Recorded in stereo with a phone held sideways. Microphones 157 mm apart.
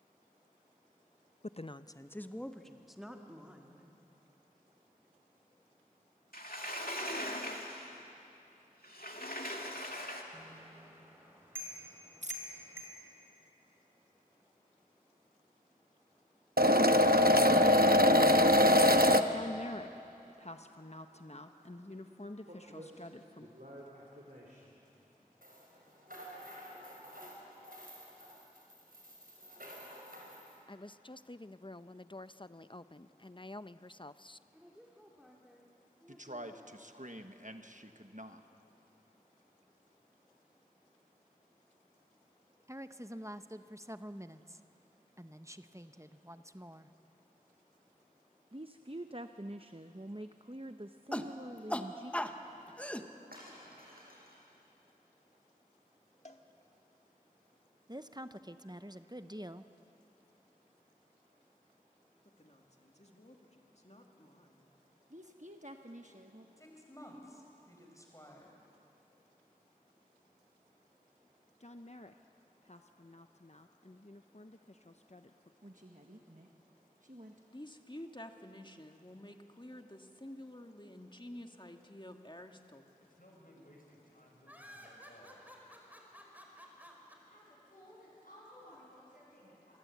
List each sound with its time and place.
1.4 s a woman speaking: 55° left (ahead or behind), 0.5 m; by 3.9 s 10° right (ahead or behind), 2.0 m
6.3 s a sliding door: 80° left, 2 m
10.3 s a bicycle bell: 15° right (ahead or behind), 3.5 m
12.2 s a dropped coin: 55° right (ahead or behind), 0.8 m
16.6 s a drill: 85° right, 0.9 m
19.3 s a woman speaking: 45° left (ahead or behind), 1.0 m
22.5 s a man speaking: 65° right (ahead or behind), 3.5 m
25.4 s a rattle: 75° right (ahead or behind), 5.5 m
30.7 s a woman speaking: 35° left (ahead or behind), 0.5 m
34.5 s a woman speaking: 5° right (ahead or behind), 2.5 m
36.1 s a man speaking: 55° right (ahead or behind), 1.3 m
42.7 s a woman speaking: 20° right (ahead or behind), 0.6 m
48.5 s a woman speaking: 40° right (ahead or behind), 0.6 m
51.1 s a shout: 10° left (ahead or behind), 1.1 m
53.3 s breaking glass: 80° right, 7 m
56.2 s a cowbell: 50° left (ahead or behind), 1.3 m
57.9 s a woman speaking: 25° right (ahead or behind), 0.7 m
62.2 s a woman speaking: 50° left (ahead or behind), 2 m
65.1 s a woman speaking: 55° right (ahead or behind), 1.1 m
66.6 s a woman speaking: 20° left (ahead or behind), 4.5 m
71.6 s a woman speaking: 50° left (ahead or behind), 0.6 m
75.6 s a woman speaking: 55° right (ahead or behind), 1.3 m
77.5 s a woman speaking: 30° left (ahead or behind), 1.4 m
83.0 s a man speaking: 70° left (ahead or behind), 5.5 m
84.5 s laughter: 10° right (ahead or behind), 4.5 m
87.3 s a woman speaking: 65° left (ahead or behind), 7.5 m